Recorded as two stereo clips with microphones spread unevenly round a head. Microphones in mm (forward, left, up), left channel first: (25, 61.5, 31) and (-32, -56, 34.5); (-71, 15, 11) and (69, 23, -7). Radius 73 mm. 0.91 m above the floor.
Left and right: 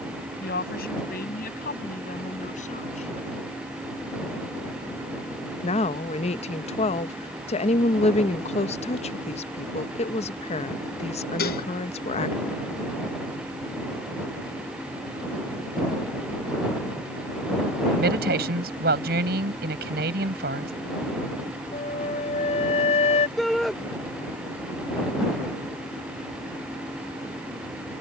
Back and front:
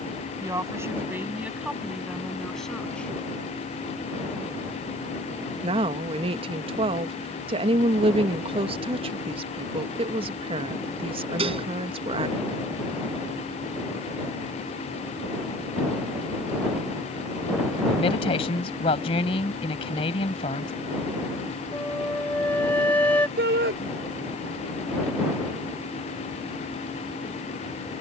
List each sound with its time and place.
0.4 s a woman speaking: 70° left; by 3.1 s 105° left
5.6 s a woman speaking: 40° left
11.4 s dishes clattering: 55° left
18.0 s a woman speaking: 120° right
21.7 s a flute: 105° left
23.4 s a shout: 25° right